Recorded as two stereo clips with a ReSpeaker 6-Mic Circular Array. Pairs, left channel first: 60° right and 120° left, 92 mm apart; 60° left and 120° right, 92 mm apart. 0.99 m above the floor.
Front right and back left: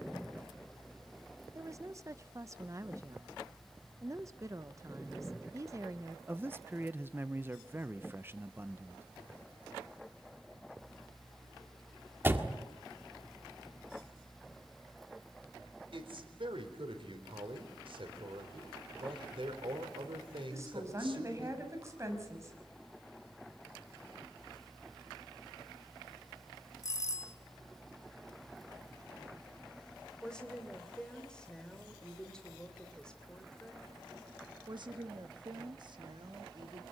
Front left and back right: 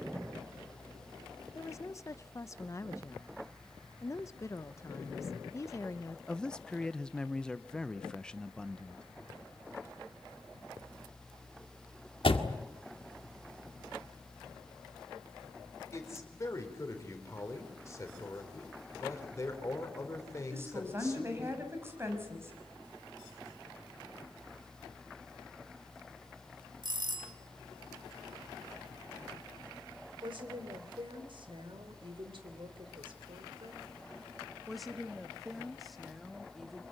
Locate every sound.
1.6 s a woman speaking: 90° left, 0.8 m
6.3 s a man speaking: 125° left, 0.7 m
12.2 s a door slam: 55° left, 1.9 m
15.9 s a man speaking: 115° left, 4.5 m
20.5 s a woman speaking: 175° left, 5.5 m
26.8 s a doorbell: 105° right, 2.5 m
30.2 s a woman speaking: 140° right, 3 m
34.7 s a woman speaking: 150° left, 1.4 m